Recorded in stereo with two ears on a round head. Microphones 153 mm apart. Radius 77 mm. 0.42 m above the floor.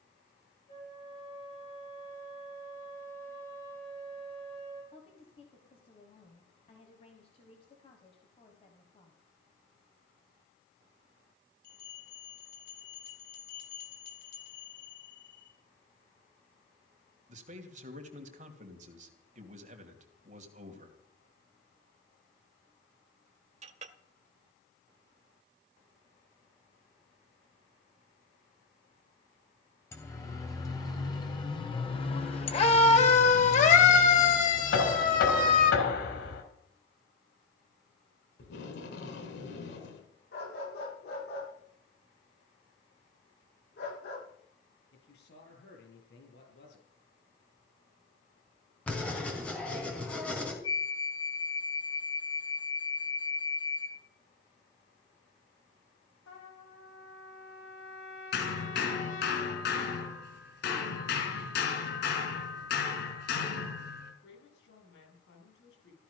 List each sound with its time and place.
0.7 s a flute: 35° left (ahead or behind), 8.5 m
4.9 s a woman speaking: 35° left (ahead or behind), 2.5 m
11.6 s a bell: 60° left (ahead or behind), 5.5 m
17.3 s a man speaking: 45° right (ahead or behind), 2.5 m
23.6 s a clink: 40° right (ahead or behind), 1.2 m
29.9 s a siren: 15° left (ahead or behind), 3.5 m; by 35.7 s 50° left (ahead or behind), 2.5 m
34.7 s knocking: 70° left (ahead or behind), 3.5 m
38.4 s tape being pulled: 75° left (ahead or behind), 4 m
40.3 s a dog barking: 65° left (ahead or behind), 8.5 m
44.9 s a man speaking: 70° left (ahead or behind), 7.5 m
48.9 s writing: 5° left (ahead or behind), 3.5 m
50.6 s a flute: 25° left (ahead or behind), 2.5 m
56.3 s a trumpet: 75° left (ahead or behind), 5 m
58.3 s hammering: 70° left (ahead or behind), 5 m
64.2 s a woman speaking: 80° left, 8.5 m